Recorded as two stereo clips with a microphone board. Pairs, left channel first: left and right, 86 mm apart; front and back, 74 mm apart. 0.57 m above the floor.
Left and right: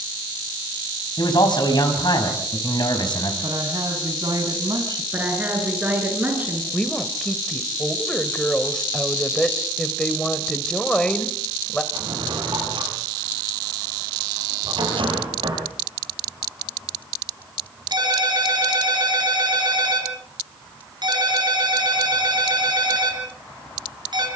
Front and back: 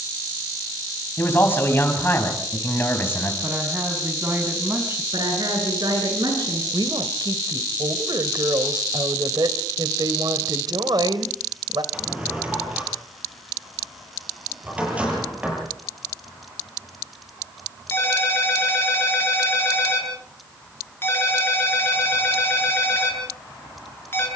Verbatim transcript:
There was also a young pilot, looking nervous in the... But I have resided much. But I have resided much in... We won't keep the older girls out of it if they want to join. Let...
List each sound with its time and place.
1.2 s a man speaking: 60° left, 5 m
3.4 s a woman speaking: 125° right, 5 m
5.1 s a woman speaking: 160° right, 9 m
6.7 s a woman speaking: 170° left, 2 m
11.9 s a drawer: 105° right, 7.5 m
17.9 s a ringtone: 55° right, 6.5 m